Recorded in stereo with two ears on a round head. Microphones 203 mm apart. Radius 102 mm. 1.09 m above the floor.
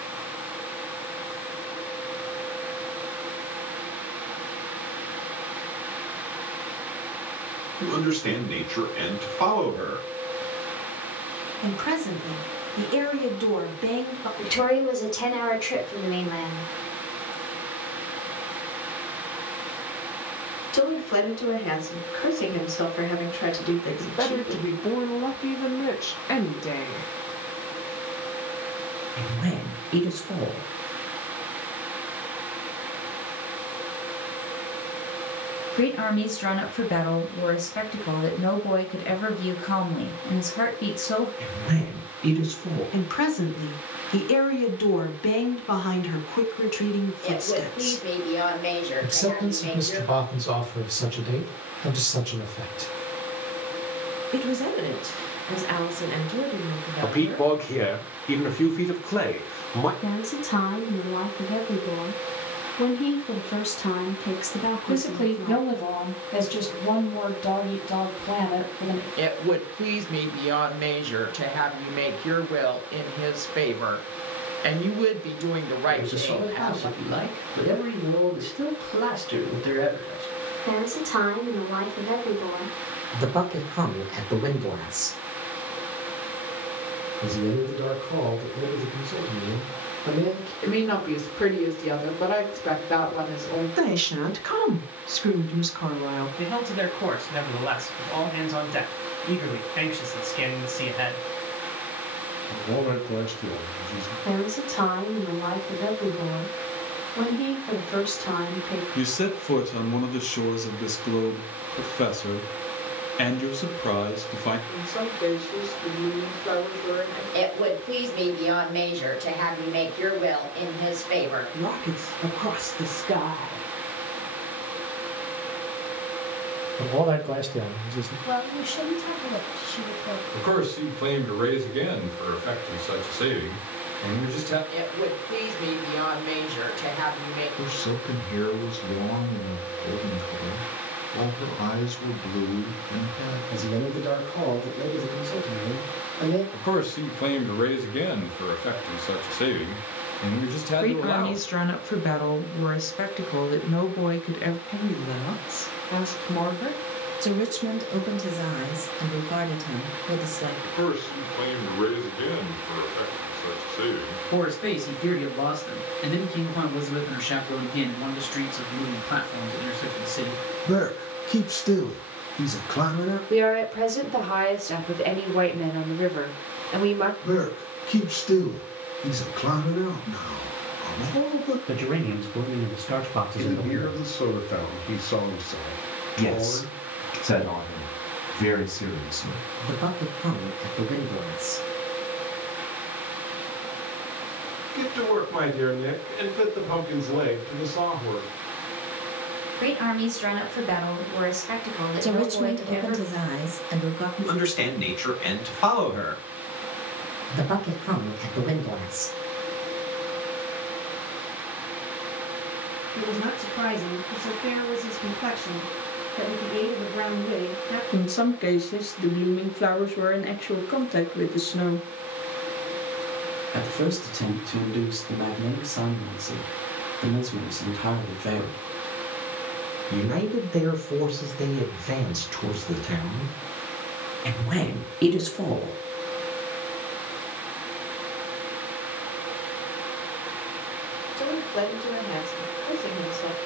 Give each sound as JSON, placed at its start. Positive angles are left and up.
{"t": 7.8, "sound": "a man speaking", "side_deg": -80, "distance_m": 1.5}
{"t": 11.6, "sound": "a woman speaking", "side_deg": -80, "distance_m": 1.4}
{"t": 14.4, "sound": "a woman speaking", "side_deg": 20, "distance_m": 1.1}
{"t": 20.7, "sound": "a woman speaking", "side_deg": 60, "distance_m": 1.0}
{"t": 23.9, "sound": "a woman speaking", "side_deg": 15, "distance_m": 0.6}
{"t": 29.2, "sound": "a woman speaking", "side_deg": -15, "distance_m": 0.7}
{"t": 35.8, "sound": "a woman speaking", "side_deg": 50, "distance_m": 0.5}
{"t": 41.4, "sound": "a woman speaking", "side_deg": -50, "distance_m": 1.7}
{"t": 42.9, "sound": "a woman speaking", "side_deg": 75, "distance_m": 0.8}
{"t": 47.2, "sound": "a woman speaking", "side_deg": 35, "distance_m": 1.0}
{"t": 49.0, "sound": "a man speaking", "side_deg": -65, "distance_m": 1.8}
{"t": 54.3, "sound": "a woman speaking", "side_deg": -40, "distance_m": 0.7}
{"t": 57.0, "sound": "a man speaking", "side_deg": 10, "distance_m": 0.5}
{"t": 60.0, "sound": "a woman speaking", "side_deg": 30, "distance_m": 0.6}
{"t": 64.9, "sound": "a woman speaking", "side_deg": 40, "distance_m": 0.9}
{"t": 69.2, "sound": "a woman speaking", "side_deg": -55, "distance_m": 0.5}
{"t": 75.9, "sound": "a man speaking", "side_deg": -50, "distance_m": 1.5}
{"t": 80.7, "sound": "a woman speaking", "side_deg": -70, "distance_m": 1.6}
{"t": 83.1, "sound": "a man speaking", "side_deg": -20, "distance_m": 0.8}
{"t": 87.2, "sound": "a man speaking", "side_deg": -45, "distance_m": 1.2}
{"t": 90.6, "sound": "a woman speaking", "side_deg": 25, "distance_m": 1.0}
{"t": 93.8, "sound": "a woman speaking", "side_deg": -70, "distance_m": 0.6}
{"t": 96.4, "sound": "a man speaking", "side_deg": -10, "distance_m": 0.8}
{"t": 102.5, "sound": "a man speaking", "side_deg": 40, "distance_m": 0.8}
{"t": 104.2, "sound": "a woman speaking", "side_deg": 5, "distance_m": 1.1}
{"t": 109.0, "sound": "a man speaking", "side_deg": 30, "distance_m": 0.5}
{"t": 114.7, "sound": "a woman speaking", "side_deg": 20, "distance_m": 1.1}
{"t": 117.3, "sound": "a woman speaking", "side_deg": -75, "distance_m": 1.4}
{"t": 121.5, "sound": "a woman speaking", "side_deg": -40, "distance_m": 0.7}
{"t": 126.8, "sound": "a man speaking", "side_deg": -20, "distance_m": 0.5}
{"t": 128.2, "sound": "a woman speaking", "side_deg": 55, "distance_m": 1.2}
{"t": 130.3, "sound": "a man speaking", "side_deg": -70, "distance_m": 1.3}
{"t": 134.7, "sound": "a woman speaking", "side_deg": -80, "distance_m": 1.4}
{"t": 137.6, "sound": "a man speaking", "side_deg": 50, "distance_m": 0.6}
{"t": 143.5, "sound": "a man speaking", "side_deg": -70, "distance_m": 1.6}
{"t": 146.5, "sound": "a man speaking", "side_deg": 35, "distance_m": 0.5}
{"t": 150.8, "sound": "a woman speaking", "side_deg": 55, "distance_m": 0.5}
{"t": 154.7, "sound": "a woman speaking", "side_deg": 25, "distance_m": 0.8}
{"t": 157.2, "sound": "a woman speaking", "side_deg": -35, "distance_m": 0.6}
{"t": 160.6, "sound": "a man speaking", "side_deg": 80, "distance_m": 0.8}
{"t": 164.3, "sound": "a man speaking", "side_deg": 55, "distance_m": 1.1}
{"t": 170.7, "sound": "a man speaking", "side_deg": 15, "distance_m": 0.6}
{"t": 173.3, "sound": "a woman speaking", "side_deg": -30, "distance_m": 0.7}
{"t": 177.2, "sound": "a man speaking", "side_deg": 50, "distance_m": 1.0}
{"t": 181.7, "sound": "a man speaking", "side_deg": -35, "distance_m": 0.5}
{"t": 183.4, "sound": "a man speaking", "side_deg": 35, "distance_m": 0.6}
{"t": 186.2, "sound": "a man speaking", "side_deg": 35, "distance_m": 0.9}
{"t": 189.6, "sound": "a man speaking", "side_deg": -60, "distance_m": 0.6}
{"t": 194.7, "sound": "a man speaking", "side_deg": -65, "distance_m": 1.6}
{"t": 199.6, "sound": "a woman speaking", "side_deg": -50, "distance_m": 1.2}
{"t": 202.0, "sound": "a woman speaking", "side_deg": -25, "distance_m": 0.6}
{"t": 204.2, "sound": "a man speaking", "side_deg": 90, "distance_m": 0.9}
{"t": 207.3, "sound": "a man speaking", "side_deg": -60, "distance_m": 0.9}
{"t": 212.9, "sound": "a woman speaking", "side_deg": -30, "distance_m": 0.8}
{"t": 217.9, "sound": "a woman speaking", "side_deg": 45, "distance_m": 0.6}
{"t": 223.5, "sound": "a man speaking", "side_deg": -70, "distance_m": 1.2}
{"t": 229.9, "sound": "a man speaking", "side_deg": -40, "distance_m": 0.9}
{"t": 234.2, "sound": "a woman speaking", "side_deg": 0, "distance_m": 0.7}
{"t": 241.2, "sound": "a woman speaking", "side_deg": 30, "distance_m": 1.1}